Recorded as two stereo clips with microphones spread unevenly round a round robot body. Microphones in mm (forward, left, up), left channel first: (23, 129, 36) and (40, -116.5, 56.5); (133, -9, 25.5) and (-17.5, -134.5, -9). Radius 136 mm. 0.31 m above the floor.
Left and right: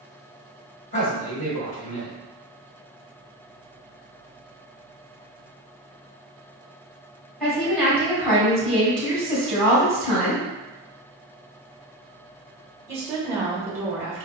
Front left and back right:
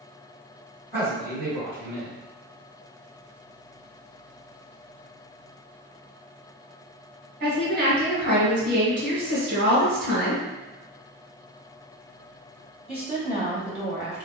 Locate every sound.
0.9 s a man speaking: 145° left, 1.8 m
7.4 s a woman speaking: straight behind, 1.9 m
12.9 s a woman speaking: 160° right, 1.3 m